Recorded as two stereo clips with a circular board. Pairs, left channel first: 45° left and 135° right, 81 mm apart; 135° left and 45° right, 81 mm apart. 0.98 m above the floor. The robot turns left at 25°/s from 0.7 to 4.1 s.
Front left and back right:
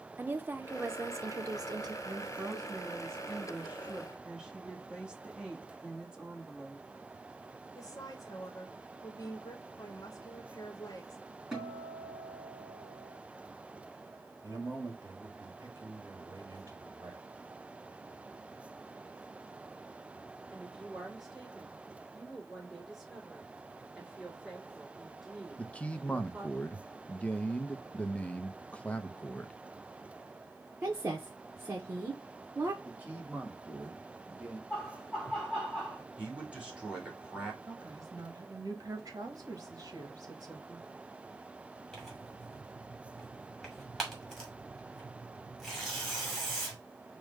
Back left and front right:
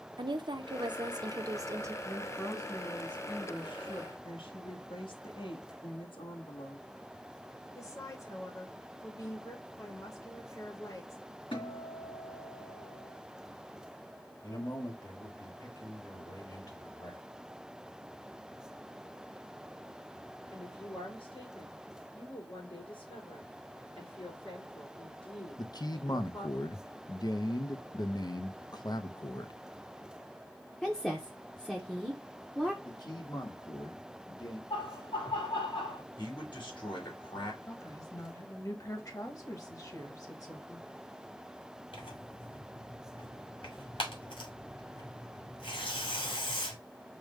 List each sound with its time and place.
0.2 s a woman speaking: 70° right, 0.6 m; by 1.9 s 100° right, 0.6 m
2.0 s a woman speaking: 165° right, 1.2 m; by 6.9 s 145° left, 1.2 m
7.8 s a woman speaking: 90° left, 1.0 m
11.5 s a guitar: 140° left, 3 m
14.4 s a man speaking: 175° left, 1.6 m
20.5 s a woman speaking: 140° left, 3 m
25.6 s a man speaking: 120° left, 0.6 m
30.8 s a woman speaking: 150° right, 0.9 m
32.8 s a man speaking: 155° left, 1.3 m
34.7 s laughter: 140° left, 2.5 m
36.2 s a man speaking: 145° left, 2 m
37.6 s a woman speaking: straight behind, 1.4 m
41.9 s tearing paper: 135° left, 2 m